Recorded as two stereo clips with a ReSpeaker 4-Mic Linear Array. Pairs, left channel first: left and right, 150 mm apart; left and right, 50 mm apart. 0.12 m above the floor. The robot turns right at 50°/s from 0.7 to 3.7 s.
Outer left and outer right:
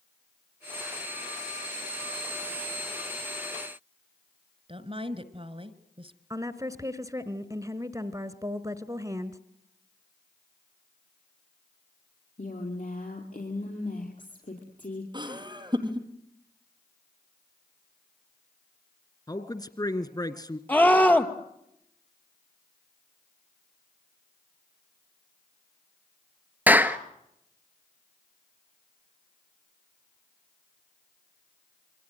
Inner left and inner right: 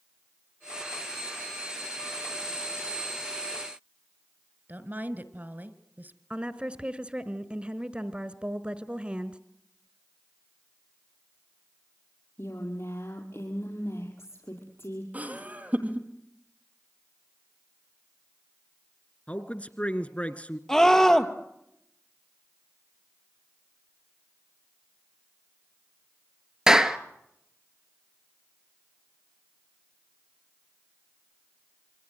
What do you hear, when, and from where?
4.7 s a woman speaking: 40° right (ahead or behind), 1.7 m
6.3 s a woman speaking: 25° right (ahead or behind), 1.2 m
12.4 s a woman speaking: 60° left (ahead or behind), 4.5 m
15.1 s laughter: 30° right (ahead or behind), 4 m
19.3 s a man speaking: 25° left (ahead or behind), 1.8 m
20.7 s a scream: 10° left (ahead or behind), 3 m
26.7 s a clap: 10° right (ahead or behind), 1.6 m